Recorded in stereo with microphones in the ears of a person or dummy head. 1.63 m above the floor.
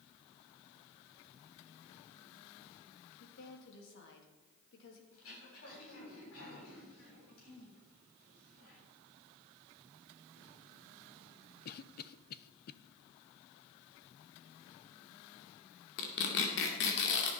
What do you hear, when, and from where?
3.2 s a woman speaking: 65° left (ahead or behind), 3.5 m
5.1 s throat clearing: 75° left (ahead or behind), 9 m
11.7 s a cough: 50° left (ahead or behind), 0.9 m
16.0 s tearing paper: 65° left (ahead or behind), 2.5 m